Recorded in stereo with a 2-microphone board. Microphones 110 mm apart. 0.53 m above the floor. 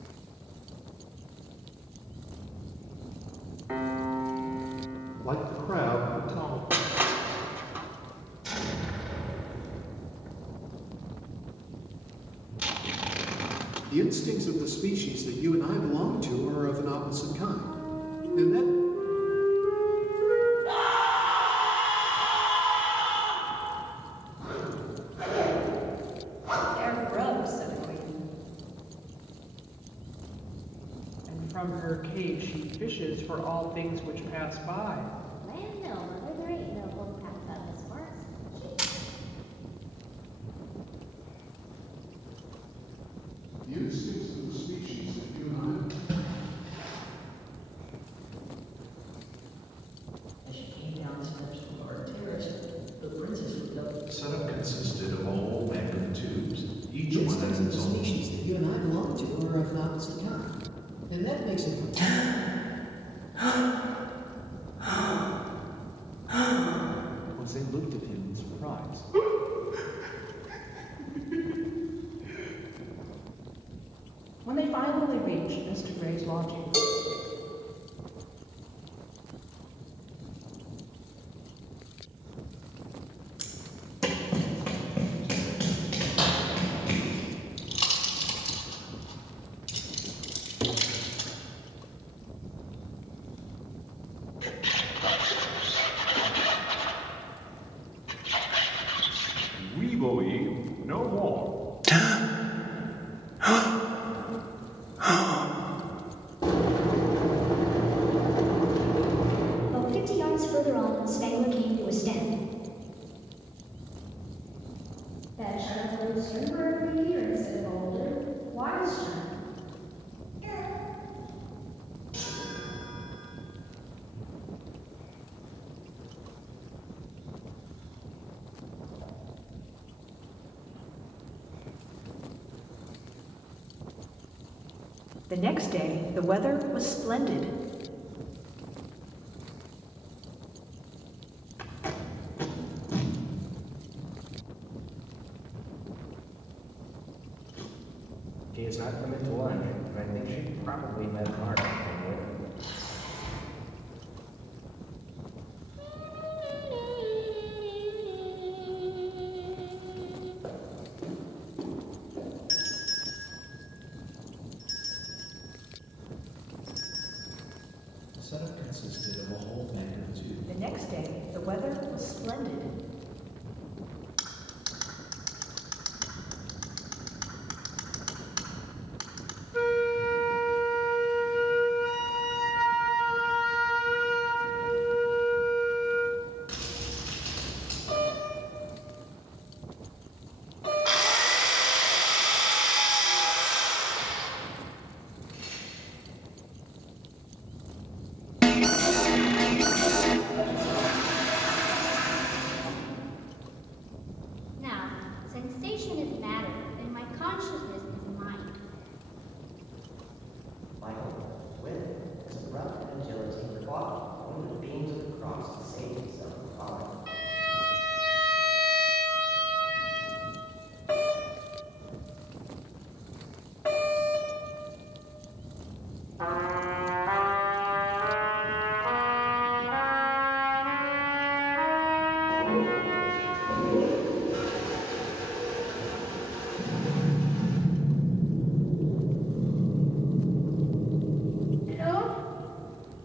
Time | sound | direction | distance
3.7 | a piano | 20° right (ahead or behind) | 1.2 m
5.2 | a man speaking | 35° left (ahead or behind) | 0.8 m
6.7 | crushing | 20° right (ahead or behind) | 0.8 m
8.4 | an explosion | 5° right (ahead or behind) | 0.9 m
12.6 | tearing paper | 15° right (ahead or behind) | 0.7 m
13.9 | a man speaking | 20° right (ahead or behind) | 1.1 m
17.6 | a flute | 30° left (ahead or behind) | 3 m
20.6 | a scream | 15° right (ahead or behind) | 3 m
24.4 | a zipper | 5° left (ahead or behind) | 3.5 m
26.8 | a woman speaking | centre (ahead or behind) | 2.5 m
31.3 | a woman speaking | 20° left (ahead or behind) | 1.0 m
35.4 | a woman speaking | 20° left (ahead or behind) | 0.8 m
38.8 | a camera shutter | 10° right (ahead or behind) | 0.9 m
43.6 | a man speaking | 20° left (ahead or behind) | 4 m
45.9 | a splash | 15° right (ahead or behind) | 3 m
50.5 | a man speaking | 45° left (ahead or behind) | 3 m
54.0 | a man speaking | 10° left (ahead or behind) | 4 m
57.1 | a man speaking | 65° left (ahead or behind) | 2.5 m
61.9 | a gasp | 50° left (ahead or behind) | 3 m
67.4 | a man speaking | 20° left (ahead or behind) | 0.7 m
69.1 | a giggle | 25° right (ahead or behind) | 3 m
74.5 | a woman speaking | 25° left (ahead or behind) | 2.0 m
76.7 | a cowbell | 25° right (ahead or behind) | 3 m
83.4 | footsteps | 10° right (ahead or behind) | 1.1 m
86.2 | breaking glass | 10° right (ahead or behind) | 4 m
87.6 | a pop | 80° left | 1.3 m
90.3 | a cupboard door | 30° right (ahead or behind) | 1.0 m
94.4 | a squeak | 65° left (ahead or behind) | 0.8 m
99.6 | a man speaking | 5° right (ahead or behind) | 0.9 m
101.8 | a gasp | centre (ahead or behind) | 0.7 m
106.4 | boiling | 40° left (ahead or behind) | 1.4 m
109.7 | a woman speaking | 5° left (ahead or behind) | 1.8 m
115.4 | a woman speaking | 15° left (ahead or behind) | 2.5 m
120.4 | a child speaking | 80° left | 3 m
122.1 | a chime | 15° left (ahead or behind) | 2.5 m
129.0 | a whoosh | 60° left (ahead or behind) | 1.8 m
135.3 | a woman speaking | 10° right (ahead or behind) | 1.1 m
141.6 | tape being pulled | 20° left (ahead or behind) | 0.8 m
148.5 | a man speaking | 25° left (ahead or behind) | 1.8 m
151.2 | a sliding door | 75° left (ahead or behind) | 1.7 m
155.8 | singing | 55° right (ahead or behind) | 0.6 m
160.4 | footsteps | 10° right (ahead or behind) | 3.5 m
162.5 | a doorbell | 20° right (ahead or behind) | 1.9 m
168.2 | a man speaking | 65° left (ahead or behind) | 2.5 m
170.5 | a woman speaking | 20° right (ahead or behind) | 2.5 m
174.2 | cutlery clinking | 45° right (ahead or behind) | 0.8 m
179.5 | a flute | centre (ahead or behind) | 0.6 m
186.5 | crumpling | 15° left (ahead or behind) | 2.5 m
187.9 | a doorbell | 60° left (ahead or behind) | 2 m
190.8 | a drill | 10° right (ahead or behind) | 1.3 m
195.3 | a rattle | 15° left (ahead or behind) | 3 m
198.4 | an alarm | 5° left (ahead or behind) | 0.6 m
200.3 | a toilet flushing | 20° left (ahead or behind) | 1.8 m
204.6 | a woman speaking | 30° right (ahead or behind) | 1.6 m
210.8 | a man speaking | centre (ahead or behind) | 2.5 m
217.1 | a violin | 30° right (ahead or behind) | 2.5 m
220.9 | a doorbell | 20° left (ahead or behind) | 1.3 m
226.2 | a trumpet | 35° right (ahead or behind) | 1.2 m
232.3 | a toilet flushing | 20° left (ahead or behind) | 3.5 m
236.6 | breathing | 10° left (ahead or behind) | 1.4 m
241.7 | a child speaking | 10° left (ahead or behind) | 0.7 m